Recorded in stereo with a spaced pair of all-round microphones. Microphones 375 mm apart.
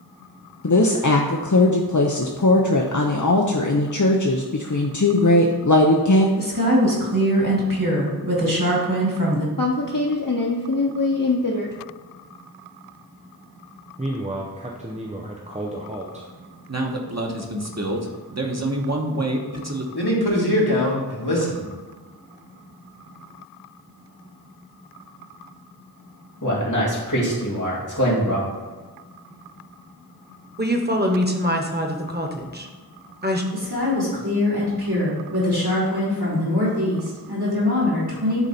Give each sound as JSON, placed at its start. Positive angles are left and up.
{"t": 0.6, "sound": "a woman speaking", "side_deg": 50, "distance_m": 0.6}
{"t": 6.4, "sound": "a woman speaking", "side_deg": -60, "distance_m": 2.0}
{"t": 9.6, "sound": "a woman speaking", "side_deg": 60, "distance_m": 0.7}
{"t": 14.0, "sound": "a man speaking", "side_deg": -20, "distance_m": 0.7}
{"t": 16.7, "sound": "a man speaking", "side_deg": -45, "distance_m": 0.9}
{"t": 19.9, "sound": "a man speaking", "side_deg": 80, "distance_m": 2.0}
{"t": 26.4, "sound": "a man speaking", "side_deg": 55, "distance_m": 2.5}
{"t": 30.6, "sound": "a woman speaking", "side_deg": -25, "distance_m": 0.9}
{"t": 33.5, "sound": "a woman speaking", "side_deg": -85, "distance_m": 4.0}